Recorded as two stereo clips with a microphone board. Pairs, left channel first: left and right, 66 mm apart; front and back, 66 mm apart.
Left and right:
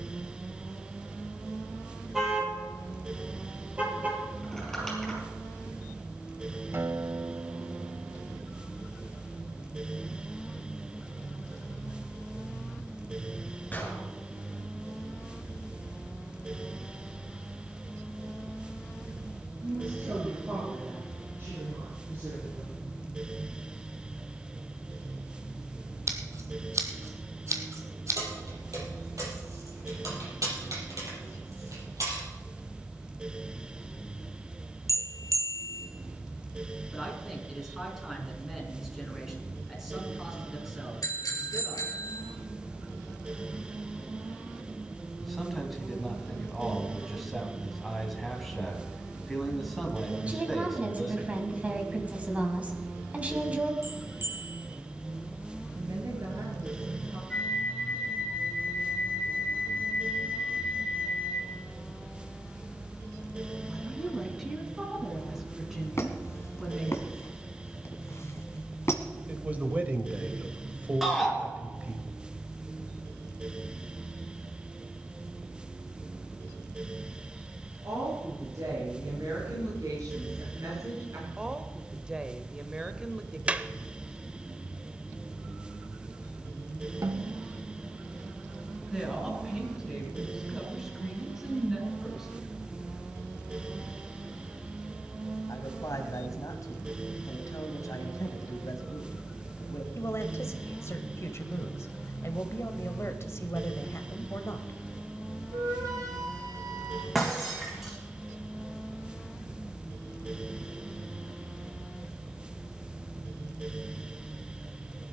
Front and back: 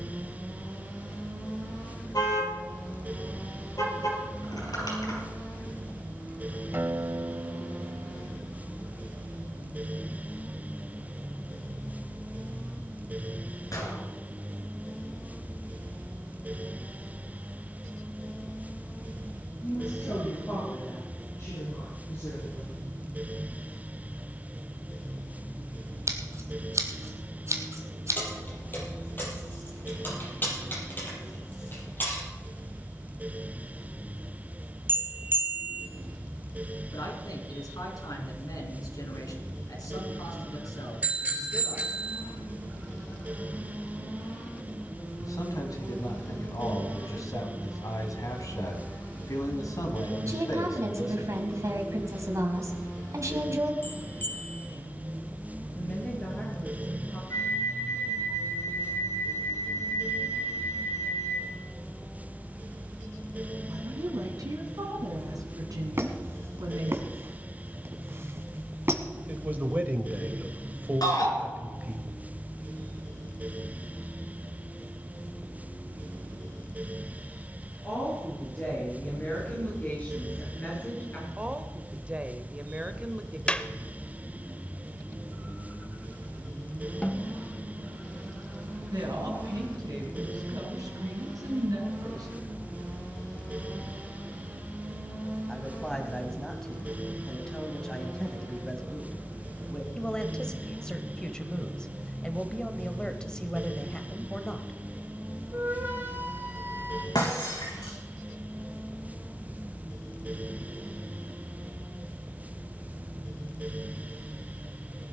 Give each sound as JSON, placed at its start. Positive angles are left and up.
{"t": 2.1, "sound": "a car horn", "azimuth_deg": -5, "distance_m": 4.5}
{"t": 4.4, "sound": "crumpling", "azimuth_deg": 5, "distance_m": 6.0}
{"t": 6.7, "sound": "a guitar", "azimuth_deg": -130, "distance_m": 0.6}
{"t": 13.7, "sound": "an explosion", "azimuth_deg": 25, "distance_m": 4.0}
{"t": 19.6, "sound": "a woman speaking", "azimuth_deg": -40, "distance_m": 5.0}
{"t": 26.1, "sound": "scissors", "azimuth_deg": -135, "distance_m": 2.0}
{"t": 28.2, "sound": "keys jangling", "azimuth_deg": -55, "distance_m": 7.0}
{"t": 34.9, "sound": "a bell", "azimuth_deg": -120, "distance_m": 1.5}
{"t": 36.9, "sound": "a man speaking", "azimuth_deg": -5, "distance_m": 4.0}
{"t": 41.0, "sound": "a bicycle bell", "azimuth_deg": 120, "distance_m": 4.0}
{"t": 45.2, "sound": "a man speaking", "azimuth_deg": 0, "distance_m": 2.5}
{"t": 50.3, "sound": "a woman speaking", "azimuth_deg": -155, "distance_m": 2.0}
{"t": 53.8, "sound": "a bell", "azimuth_deg": -50, "distance_m": 1.5}
{"t": 55.8, "sound": "a woman speaking", "azimuth_deg": -65, "distance_m": 5.0}
{"t": 57.3, "sound": "a flute", "azimuth_deg": 20, "distance_m": 2.5}
{"t": 63.7, "sound": "a woman speaking", "azimuth_deg": -170, "distance_m": 2.5}
{"t": 66.0, "sound": "a squeak", "azimuth_deg": 135, "distance_m": 1.3}
{"t": 69.3, "sound": "a man speaking", "azimuth_deg": -140, "distance_m": 1.3}
{"t": 71.0, "sound": "a shout", "azimuth_deg": -5, "distance_m": 4.5}
{"t": 77.8, "sound": "a woman speaking", "azimuth_deg": -60, "distance_m": 6.5}
{"t": 81.4, "sound": "a woman speaking", "azimuth_deg": -145, "distance_m": 0.9}
{"t": 83.5, "sound": "a clap", "azimuth_deg": -50, "distance_m": 0.6}
{"t": 87.0, "sound": "a snare drum", "azimuth_deg": -70, "distance_m": 0.6}
{"t": 88.9, "sound": "a woman speaking", "azimuth_deg": -170, "distance_m": 4.5}
{"t": 95.5, "sound": "a man speaking", "azimuth_deg": 80, "distance_m": 1.6}
{"t": 100.0, "sound": "a man speaking", "azimuth_deg": 75, "distance_m": 1.2}
{"t": 105.5, "sound": "a flute", "azimuth_deg": -120, "distance_m": 2.0}
{"t": 107.2, "sound": "breaking glass", "azimuth_deg": 0, "distance_m": 5.0}